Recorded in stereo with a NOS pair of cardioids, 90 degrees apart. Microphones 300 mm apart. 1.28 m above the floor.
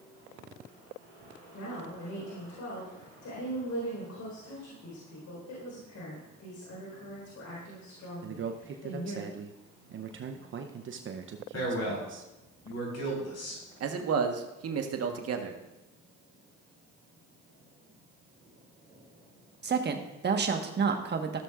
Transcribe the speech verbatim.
Now, in eighteen twelve, to anyone living in close touch with these people, it was apparent these undercurrents were acting strongly. And the girl picked it up sadly and returned quite in despair to the king's Farewell. Palace. You are guiltless. As it was, he missed it altogether. Second, thou shalt not covet the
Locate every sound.
1.5 s a woman speaking: 70° left, 4.5 m
8.2 s a man speaking: 40° right, 0.7 m
11.5 s a man speaking: 60° left, 5 m
13.8 s a man speaking: 55° right, 1.3 m
19.6 s a woman speaking: 35° right, 1.3 m